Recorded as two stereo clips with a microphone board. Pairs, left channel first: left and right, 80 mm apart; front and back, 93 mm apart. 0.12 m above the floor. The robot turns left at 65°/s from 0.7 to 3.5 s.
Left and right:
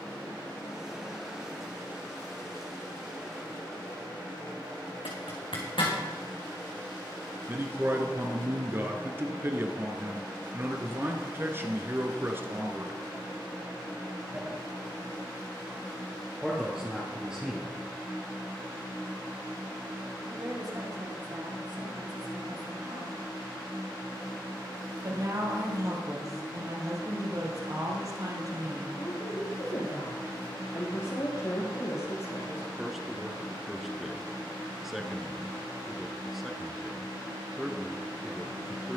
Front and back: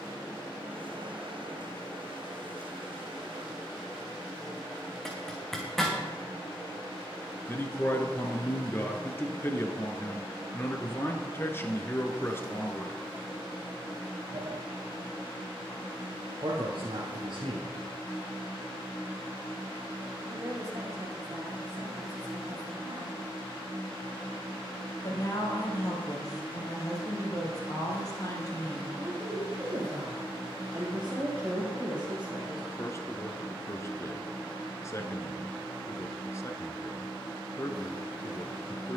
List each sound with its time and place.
5.0 s a zipper: 85° left, 3 m
7.5 s a man speaking: 45° right, 1.5 m
14.3 s a sliding door: 160° right, 0.7 m
16.4 s a man speaking: 170° right, 2 m
20.3 s a woman speaking: 125° right, 4.5 m
25.0 s a woman speaking: 45° right, 3.5 m
29.0 s a woman speaking: 115° left, 4 m
32.8 s a man speaking: 5° right, 1.2 m